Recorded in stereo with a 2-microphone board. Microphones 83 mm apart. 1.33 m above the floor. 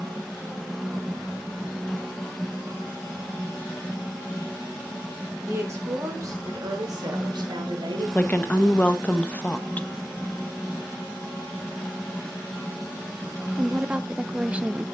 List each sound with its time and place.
5.5 s a woman speaking: 30° right (ahead or behind), 4.5 m; by 8.1 s 65° right (ahead or behind), 5.5 m
8.2 s a woman speaking: 20° left (ahead or behind), 1.2 m
13.6 s a woman speaking: 15° right (ahead or behind), 0.8 m